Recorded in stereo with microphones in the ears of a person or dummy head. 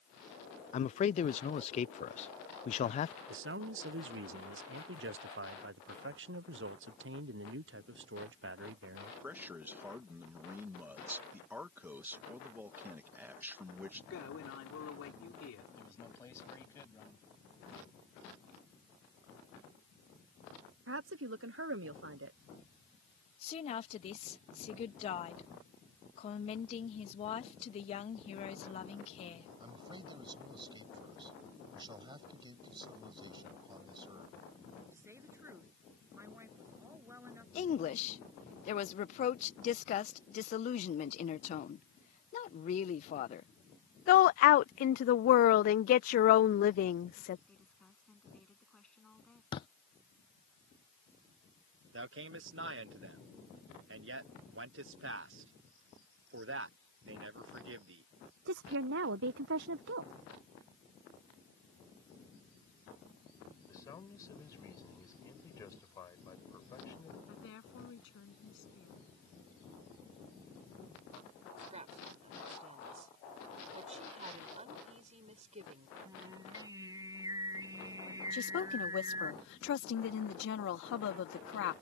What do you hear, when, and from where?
0.7 s a man speaking: 35° left (ahead or behind)
3.3 s a man speaking: 55° right (ahead or behind)
9.2 s a man speaking: 10° right (ahead or behind)
14.1 s a man speaking: 75° left (ahead or behind)
15.8 s a man speaking: 15° left (ahead or behind)
20.9 s a woman speaking: 65° right (ahead or behind)
23.4 s a woman speaking: 35° left (ahead or behind)
29.6 s a man speaking: 30° right (ahead or behind)
34.9 s a woman speaking: 10° right (ahead or behind)
37.5 s a woman speaking: 45° left (ahead or behind)
44.1 s a woman speaking: 50° left (ahead or behind)
47.5 s a woman speaking: 10° left (ahead or behind)
49.5 s a thud: 35° left (ahead or behind)
51.9 s a man speaking: 60° right (ahead or behind)
58.5 s a woman speaking: 60° right (ahead or behind)
63.7 s a man speaking: 25° left (ahead or behind)
67.3 s a woman speaking: 65° left (ahead or behind)
71.6 s a woman speaking: 30° right (ahead or behind)
76.0 s singing: 15° right (ahead or behind)
78.3 s a woman speaking: 75° left (ahead or behind)